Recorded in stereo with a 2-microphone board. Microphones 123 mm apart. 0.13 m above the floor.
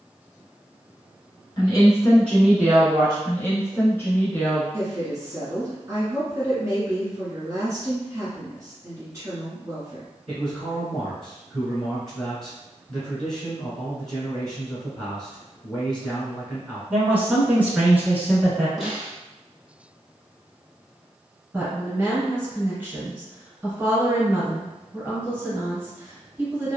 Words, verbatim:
An instant Jimmie Dale watched an instant Jimmie Dale If it is settled, I hope that it may be for your lasting happiness and eternal welfare. It was Karl Marx who remarked that the tradition of all the generations of the past weighs down like an alpha. There was something strangely sympathetic. But when a man has connections, a father and mother, or uncles and aunts, people that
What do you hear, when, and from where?
1.6 s a woman speaking: 40° left (ahead or behind), 1.4 m; by 3.1 s 35° right (ahead or behind), 1.3 m
3.2 s a woman speaking: 20° left (ahead or behind), 1.0 m
4.7 s a woman speaking: 25° right (ahead or behind), 1.7 m
10.3 s a man speaking: 5° left (ahead or behind), 1.7 m
16.9 s a man speaking: 10° right (ahead or behind), 1.1 m
18.8 s a snare drum: centre (ahead or behind), 1.1 m
21.5 s a woman speaking: 15° right (ahead or behind), 1.6 m